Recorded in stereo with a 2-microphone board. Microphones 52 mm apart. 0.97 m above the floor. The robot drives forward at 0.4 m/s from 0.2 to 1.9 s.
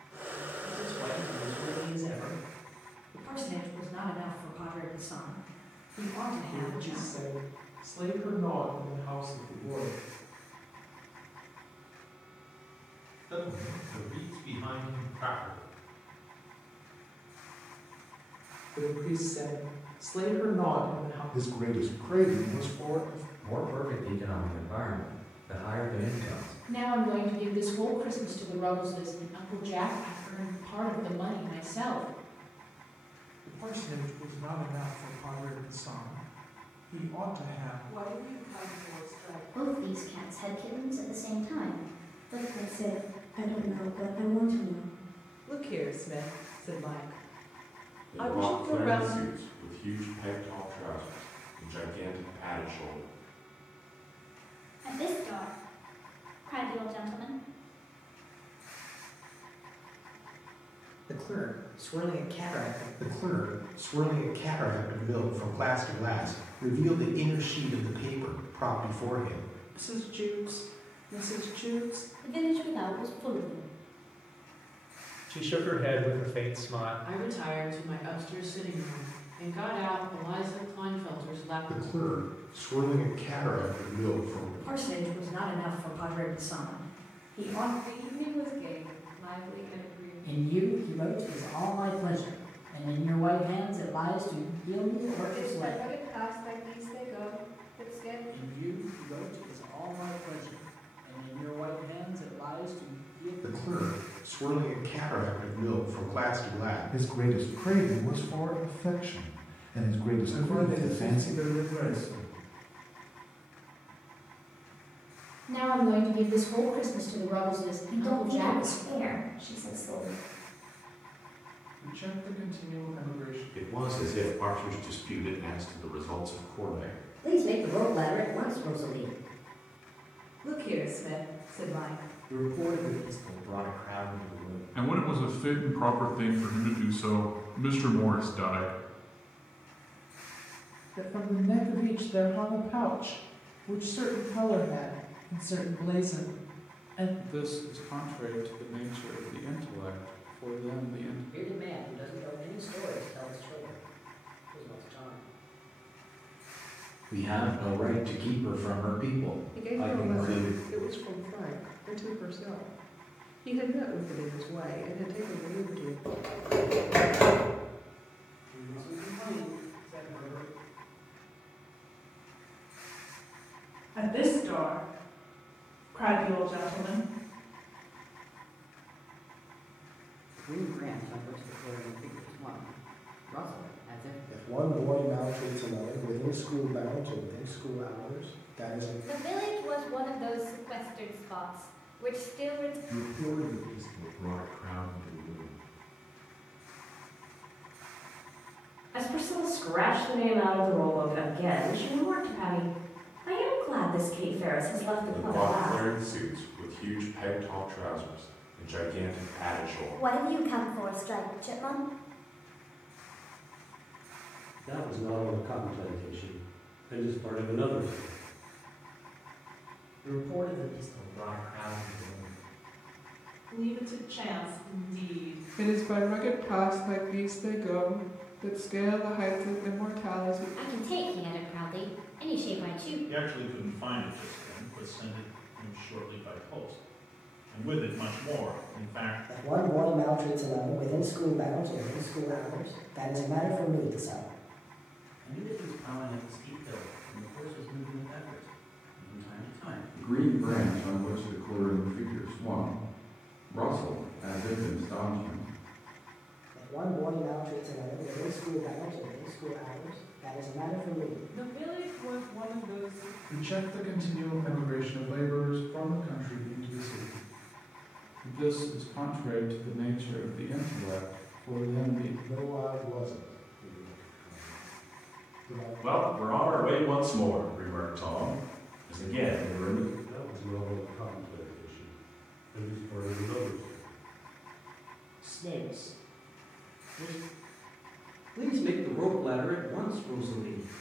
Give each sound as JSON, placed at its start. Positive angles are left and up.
{"t": 0.7, "sound": "a man speaking", "side_deg": -40, "distance_m": 1.2}
{"t": 3.1, "sound": "a man speaking", "side_deg": -25, "distance_m": 0.8}
{"t": 6.5, "sound": "a woman speaking", "side_deg": -35, "distance_m": 1.4}
{"t": 13.3, "sound": "a man speaking", "side_deg": -30, "distance_m": 1.8}
{"t": 18.8, "sound": "a woman speaking", "side_deg": -5, "distance_m": 1.2}
{"t": 21.3, "sound": "a man speaking", "side_deg": -10, "distance_m": 0.7}
{"t": 23.4, "sound": "a man speaking", "side_deg": -20, "distance_m": 1.9}
{"t": 26.7, "sound": "a woman speaking", "side_deg": -25, "distance_m": 1.0}
{"t": 33.5, "sound": "a man speaking", "side_deg": -55, "distance_m": 0.6}
{"t": 37.9, "sound": "a woman speaking", "side_deg": -60, "distance_m": 1.4}
{"t": 39.5, "sound": "a woman speaking", "side_deg": -55, "distance_m": 0.6}
{"t": 42.5, "sound": "a woman speaking", "side_deg": 35, "distance_m": 1.3}
{"t": 45.5, "sound": "a woman speaking", "side_deg": 15, "distance_m": 0.5}
{"t": 48.1, "sound": "a man speaking", "side_deg": -60, "distance_m": 1.6}
{"t": 54.8, "sound": "a woman speaking", "side_deg": -10, "distance_m": 0.7}
{"t": 61.1, "sound": "a man speaking", "side_deg": 10, "distance_m": 0.8}
{"t": 63.0, "sound": "a man speaking", "side_deg": -55, "distance_m": 0.7}
{"t": 69.8, "sound": "a woman speaking", "side_deg": -35, "distance_m": 0.6}
{"t": 72.2, "sound": "a woman speaking", "side_deg": -5, "distance_m": 0.8}
{"t": 75.3, "sound": "a man speaking", "side_deg": -5, "distance_m": 0.6}
{"t": 77.0, "sound": "a woman speaking", "side_deg": -10, "distance_m": 1.0}
{"t": 81.7, "sound": "a man speaking", "side_deg": 5, "distance_m": 0.7}
{"t": 84.5, "sound": "a man speaking", "side_deg": -25, "distance_m": 1.6}
{"t": 87.8, "sound": "a woman speaking", "side_deg": -55, "distance_m": 0.8}
{"t": 90.2, "sound": "a man speaking", "side_deg": 55, "distance_m": 0.5}
{"t": 95.3, "sound": "a woman speaking", "side_deg": -20, "distance_m": 1.2}
{"t": 98.3, "sound": "a man speaking", "side_deg": -70, "distance_m": 0.6}
{"t": 103.4, "sound": "a man speaking", "side_deg": -55, "distance_m": 0.7}
{"t": 106.9, "sound": "a man speaking", "side_deg": 25, "distance_m": 0.5}
{"t": 110.3, "sound": "a man speaking", "side_deg": 15, "distance_m": 1.1}
{"t": 115.5, "sound": "a woman speaking", "side_deg": -70, "distance_m": 1.2}
{"t": 117.9, "sound": "a woman speaking", "side_deg": -35, "distance_m": 1.8}
{"t": 121.8, "sound": "a man speaking", "side_deg": -40, "distance_m": 1.4}
{"t": 123.5, "sound": "a man speaking", "side_deg": -5, "distance_m": 1.0}
{"t": 127.2, "sound": "a woman speaking", "side_deg": -75, "distance_m": 1.7}
{"t": 130.4, "sound": "a woman speaking", "side_deg": -55, "distance_m": 1.2}
{"t": 132.3, "sound": "a man speaking", "side_deg": -65, "distance_m": 0.6}
{"t": 134.8, "sound": "a man speaking", "side_deg": 10, "distance_m": 0.6}
{"t": 141.0, "sound": "a woman speaking", "side_deg": 45, "distance_m": 0.7}
{"t": 147.2, "sound": "a man speaking", "side_deg": -5, "distance_m": 0.5}
{"t": 151.3, "sound": "a man speaking", "side_deg": -20, "distance_m": 0.9}
{"t": 157.1, "sound": "a man speaking", "side_deg": -15, "distance_m": 0.5}
{"t": 159.6, "sound": "a woman speaking", "side_deg": -5, "distance_m": 0.5}
{"t": 166.1, "sound": "typing on a keyboard", "side_deg": 20, "distance_m": 0.9}
{"t": 168.5, "sound": "a man speaking", "side_deg": -60, "distance_m": 1.9}
{"t": 173.9, "sound": "a woman speaking", "side_deg": -55, "distance_m": 1.5}
{"t": 180.4, "sound": "a man speaking", "side_deg": -30, "distance_m": 0.5}
{"t": 184.3, "sound": "a man speaking", "side_deg": -45, "distance_m": 0.6}
{"t": 189.0, "sound": "a woman speaking", "side_deg": 0, "distance_m": 0.7}
{"t": 192.9, "sound": "a man speaking", "side_deg": -20, "distance_m": 1.9}
{"t": 198.9, "sound": "a woman speaking", "side_deg": -60, "distance_m": 1.7}
{"t": 205.1, "sound": "a man speaking", "side_deg": -30, "distance_m": 1.5}
{"t": 210.0, "sound": "a woman speaking", "side_deg": 35, "distance_m": 0.5}
{"t": 214.6, "sound": "a man speaking", "side_deg": -30, "distance_m": 0.6}
{"t": 220.0, "sound": "a man speaking", "side_deg": -40, "distance_m": 1.7}
{"t": 223.5, "sound": "a woman speaking", "side_deg": -45, "distance_m": 1.2}
{"t": 225.6, "sound": "a woman speaking", "side_deg": 0, "distance_m": 0.7}
{"t": 230.6, "sound": "a woman speaking", "side_deg": 25, "distance_m": 0.6}
{"t": 233.1, "sound": "a man speaking", "side_deg": -60, "distance_m": 0.9}
{"t": 239.3, "sound": "a man speaking", "side_deg": -50, "distance_m": 0.7}
{"t": 245.2, "sound": "a man speaking", "side_deg": -65, "distance_m": 1.8}
{"t": 249.9, "sound": "a man speaking", "side_deg": 30, "distance_m": 0.9}
{"t": 256.6, "sound": "a man speaking", "side_deg": -15, "distance_m": 0.9}
{"t": 261.3, "sound": "a woman speaking", "side_deg": -60, "distance_m": 1.2}
{"t": 263.3, "sound": "a man speaking", "side_deg": 20, "distance_m": 1.1}
{"t": 268.2, "sound": "a man speaking", "side_deg": 0, "distance_m": 0.7}
{"t": 272.2, "sound": "a man speaking", "side_deg": 25, "distance_m": 0.8}
{"t": 275.8, "sound": "a man speaking", "side_deg": -20, "distance_m": 1.3}
{"t": 280.0, "sound": "a man speaking", "side_deg": -70, "distance_m": 1.3}
{"t": 285.2, "sound": "a man speaking", "side_deg": -20, "distance_m": 0.5}
{"t": 288.4, "sound": "a woman speaking", "side_deg": -30, "distance_m": 0.9}